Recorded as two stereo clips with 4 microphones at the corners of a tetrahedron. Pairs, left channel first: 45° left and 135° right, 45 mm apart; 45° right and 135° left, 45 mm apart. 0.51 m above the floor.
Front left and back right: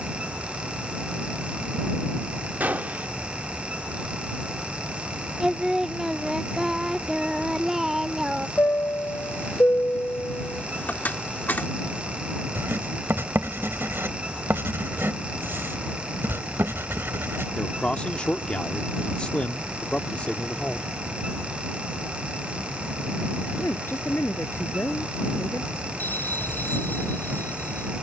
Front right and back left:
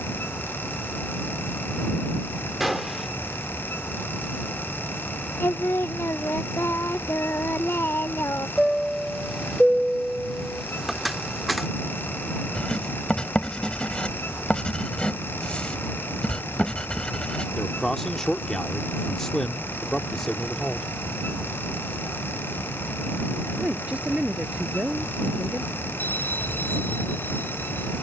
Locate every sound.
2.6 s a gunshot: 140° right
5.4 s singing: 55° right
8.6 s a chime: 50° left
12.6 s writing: 115° right
17.6 s a man speaking: 25° left
23.6 s a woman speaking: 75° left
26.0 s a bell: straight ahead